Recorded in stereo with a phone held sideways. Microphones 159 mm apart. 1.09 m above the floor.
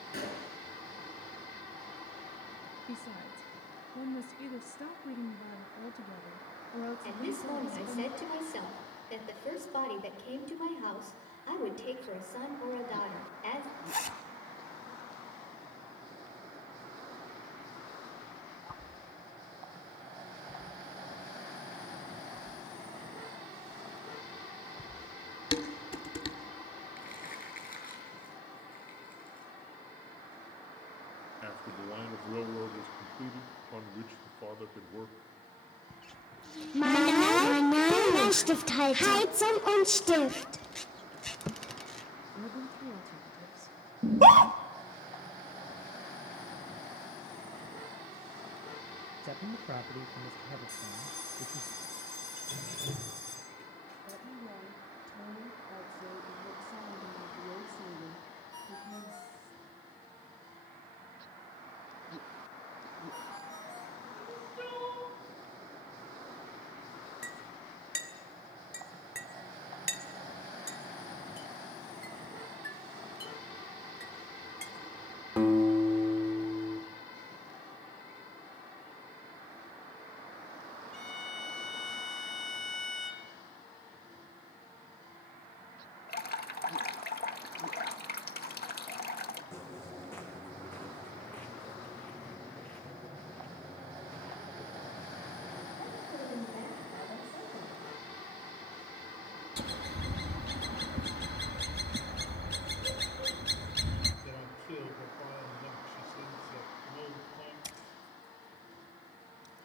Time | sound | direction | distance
0.1 | a gunshot | 65° left (ahead or behind) | 5 m
2.9 | a woman speaking | 70° left (ahead or behind) | 1.4 m
7.0 | a woman speaking | 50° left (ahead or behind) | 5 m
13.9 | a zipper | 55° left (ahead or behind) | 1.6 m
18.7 | a whoosh | 10° left (ahead or behind) | 8 m
25.5 | dishes clattering | 30° left (ahead or behind) | 2 m
27.0 | crumpling | 60° left (ahead or behind) | 7 m
31.4 | a man speaking | 10° right (ahead or behind) | 1.6 m
35.9 | a cupboard door | 5° left (ahead or behind) | 0.9 m
42.4 | a woman speaking | 15° right (ahead or behind) | 1.8 m
44.0 | a scream | 50° right (ahead or behind) | 0.6 m
49.2 | a man speaking | 60° right (ahead or behind) | 0.8 m
50.7 | a bell | 25° left (ahead or behind) | 9.5 m
52.4 | dripping | 65° right (ahead or behind) | 3 m
54.1 | a woman speaking | 25° right (ahead or behind) | 2 m
58.5 | a ringtone | 20° left (ahead or behind) | 6.5 m
64.1 | crying | 5° left (ahead or behind) | 9 m
67.2 | a clink | 65° left (ahead or behind) | 3 m
69.2 | a clink | 70° right (ahead or behind) | 2 m
75.4 | a guitar | 15° right (ahead or behind) | 2.5 m
80.9 | a violin | 5° left (ahead or behind) | 3 m
86.1 | dripping | 70° left (ahead or behind) | 1.7 m
89.5 | footsteps | 15° left (ahead or behind) | 5 m
95.8 | a woman speaking | 55° left (ahead or behind) | 6 m
99.6 | a bird | 80° right | 1.5 m
104.2 | a man speaking | 50° left (ahead or behind) | 4.5 m
107.6 | scissors | 25° right (ahead or behind) | 4.5 m